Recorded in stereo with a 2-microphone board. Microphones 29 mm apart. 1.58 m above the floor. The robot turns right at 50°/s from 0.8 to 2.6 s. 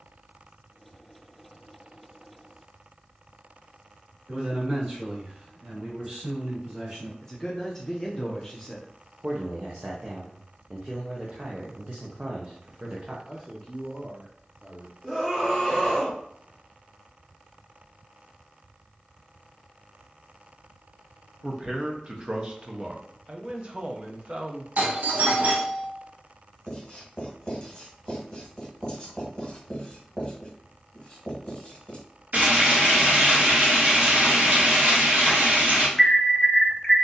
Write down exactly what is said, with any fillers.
It was an immense relief, and we were soon in possession of. It's a good night to be indoors, she said. Accordingly, I sat down, and feeling rather tired and disinclined for further talk. I think you are. I would... Prepare to trust to luck. I went home and found...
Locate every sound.
4.3 s a man speaking: 25° right (ahead or behind), 1.9 m
7.2 s a man speaking: 15° left (ahead or behind), 0.6 m
9.2 s a man speaking: 50° right (ahead or behind), 0.7 m
13.3 s a man speaking: 5° left (ahead or behind), 0.6 m
15.0 s a scream: 15° right (ahead or behind), 0.8 m
21.4 s a man speaking: 30° right (ahead or behind), 0.7 m
23.3 s a man speaking: 40° right (ahead or behind), 0.5 m
24.8 s a doorbell: 60° right (ahead or behind), 0.8 m
26.7 s writing: 25° left (ahead or behind), 1.5 m
32.3 s frying: 75° right (ahead or behind), 1.3 m
36.0 s an alarm: 25° left (ahead or behind), 0.9 m